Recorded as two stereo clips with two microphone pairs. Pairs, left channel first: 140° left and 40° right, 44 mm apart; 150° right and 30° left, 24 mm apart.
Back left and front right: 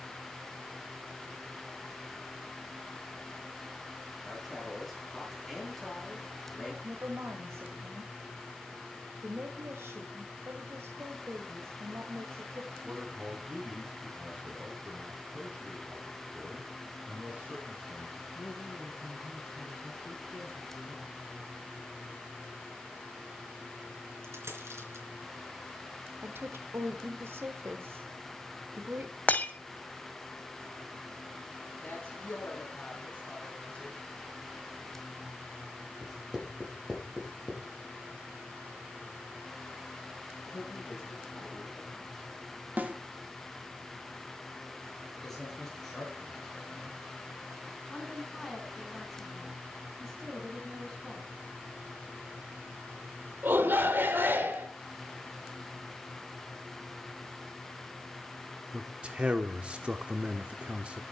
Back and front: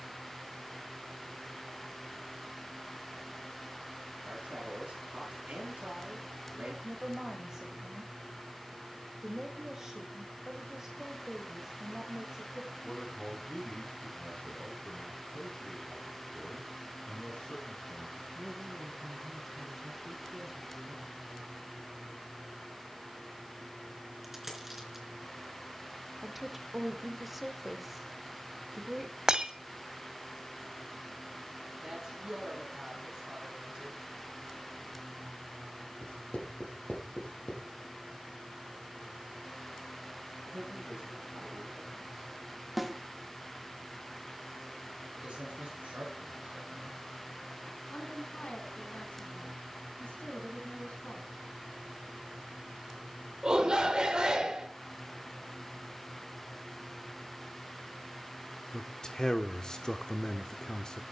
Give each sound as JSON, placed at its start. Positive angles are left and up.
{"t": 4.2, "sound": "a man speaking", "azimuth_deg": 50, "distance_m": 10.0}
{"t": 6.8, "sound": "a woman speaking", "azimuth_deg": -40, "distance_m": 2.0}
{"t": 12.8, "sound": "a man speaking", "azimuth_deg": -105, "distance_m": 4.5}
{"t": 18.4, "sound": "a man speaking", "azimuth_deg": 110, "distance_m": 5.0}
{"t": 24.2, "sound": "a dropped coin", "azimuth_deg": -50, "distance_m": 3.5}
{"t": 26.2, "sound": "a woman speaking", "azimuth_deg": -50, "distance_m": 2.0}
{"t": 29.3, "sound": "breaking glass", "azimuth_deg": 85, "distance_m": 1.4}
{"t": 31.8, "sound": "a woman speaking", "azimuth_deg": 80, "distance_m": 6.5}
{"t": 36.0, "sound": "writing", "azimuth_deg": -130, "distance_m": 6.0}
{"t": 40.4, "sound": "a man speaking", "azimuth_deg": 70, "distance_m": 9.0}
{"t": 42.8, "sound": "a snare drum", "azimuth_deg": -50, "distance_m": 1.3}
{"t": 45.2, "sound": "a man speaking", "azimuth_deg": 55, "distance_m": 7.5}
{"t": 47.9, "sound": "a woman speaking", "azimuth_deg": -135, "distance_m": 5.5}
{"t": 53.4, "sound": "a shout", "azimuth_deg": -15, "distance_m": 2.5}
{"t": 58.7, "sound": "a man speaking", "azimuth_deg": -100, "distance_m": 1.1}